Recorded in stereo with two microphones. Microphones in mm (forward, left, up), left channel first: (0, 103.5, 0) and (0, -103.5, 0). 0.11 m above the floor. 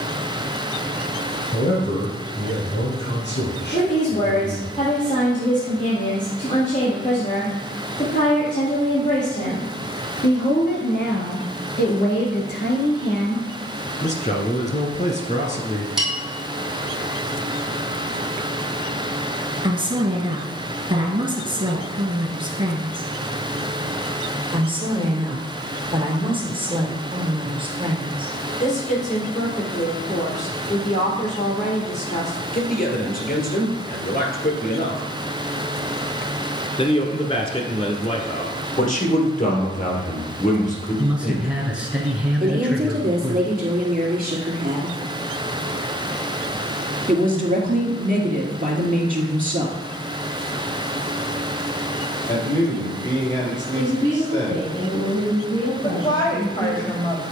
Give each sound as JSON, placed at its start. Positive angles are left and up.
{"t": 1.5, "sound": "a man speaking", "side_deg": 55, "distance_m": 2.5}
{"t": 3.7, "sound": "a woman speaking", "side_deg": 35, "distance_m": 3.0}
{"t": 10.2, "sound": "a woman speaking", "side_deg": 55, "distance_m": 2.5}
{"t": 14.0, "sound": "a man speaking", "side_deg": 35, "distance_m": 1.5}
{"t": 16.0, "sound": "a bell", "side_deg": 0, "distance_m": 2.0}
{"t": 19.6, "sound": "a woman speaking", "side_deg": -25, "distance_m": 1.4}
{"t": 24.5, "sound": "a woman speaking", "side_deg": -25, "distance_m": 2.5}
{"t": 28.6, "sound": "a woman speaking", "side_deg": 35, "distance_m": 3.0}
{"t": 32.5, "sound": "a man speaking", "side_deg": 45, "distance_m": 1.8}
{"t": 36.8, "sound": "a man speaking", "side_deg": 25, "distance_m": 1.2}
{"t": 38.8, "sound": "a man speaking", "side_deg": 40, "distance_m": 2.5}
{"t": 41.0, "sound": "a man speaking", "side_deg": -5, "distance_m": 1.2}
{"t": 42.4, "sound": "a woman speaking", "side_deg": -45, "distance_m": 2.0}
{"t": 47.1, "sound": "a woman speaking", "side_deg": -45, "distance_m": 1.7}
{"t": 52.3, "sound": "a man speaking", "side_deg": 15, "distance_m": 3.0}
{"t": 53.8, "sound": "a woman speaking", "side_deg": 60, "distance_m": 3.5}
{"t": 55.8, "sound": "a woman speaking", "side_deg": 20, "distance_m": 3.0}